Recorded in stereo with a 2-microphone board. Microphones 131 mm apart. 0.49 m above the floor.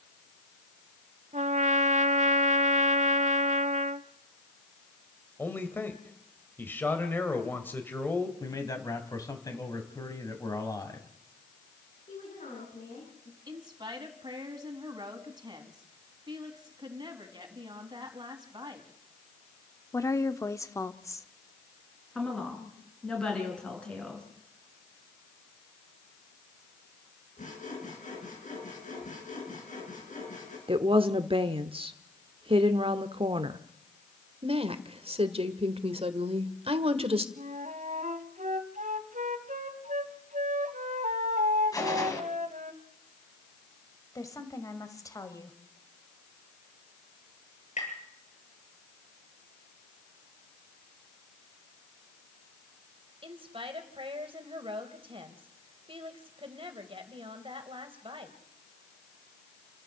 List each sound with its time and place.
1.3 s a trumpet: 65° right (ahead or behind), 0.6 m
5.4 s a man speaking: 15° left (ahead or behind), 2.5 m
8.4 s a man speaking: 25° left (ahead or behind), 3 m
12.1 s a woman speaking: 80° left, 6.5 m
13.5 s a woman speaking: 35° right (ahead or behind), 3.5 m
19.9 s a woman speaking: 25° left (ahead or behind), 1.0 m
22.1 s a woman speaking: 5° left (ahead or behind), 7 m
27.4 s sawing: 75° left (ahead or behind), 7 m
30.7 s a woman speaking: 45° right (ahead or behind), 0.8 m
34.4 s a woman speaking: 50° right (ahead or behind), 1.6 m
37.4 s a flute: 80° right, 1.6 m
41.7 s a gunshot: 25° left (ahead or behind), 3 m
44.1 s a woman speaking: 25° left (ahead or behind), 2.5 m
47.8 s tapping: 65° left (ahead or behind), 8.5 m
53.2 s a woman speaking: 45° right (ahead or behind), 2.5 m